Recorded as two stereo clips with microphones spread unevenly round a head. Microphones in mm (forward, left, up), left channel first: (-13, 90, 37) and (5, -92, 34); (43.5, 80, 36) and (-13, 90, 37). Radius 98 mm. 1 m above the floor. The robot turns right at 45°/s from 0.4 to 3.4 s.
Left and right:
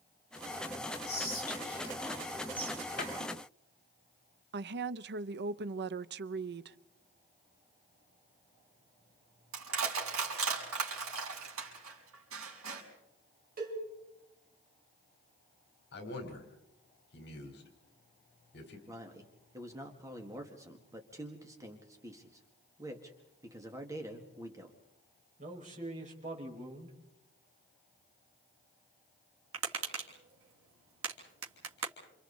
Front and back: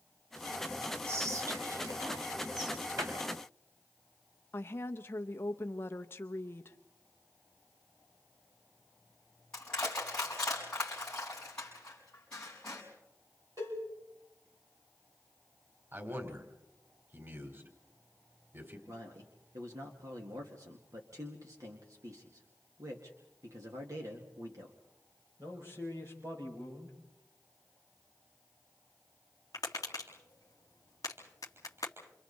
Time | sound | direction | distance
1.1 | whispering | 125° left | 1.6 m
3.0 | a cupboard door | 135° left | 6.5 m
4.5 | a woman speaking | 65° right | 0.7 m
9.5 | crushing | 95° right | 5.5 m
13.6 | a cowbell | 130° right | 4.5 m
15.9 | a man speaking | 125° left | 4 m
18.9 | a man speaking | 155° right | 2.0 m
25.4 | a man speaking | 135° right | 6 m
29.5 | tapping | 75° right | 3.5 m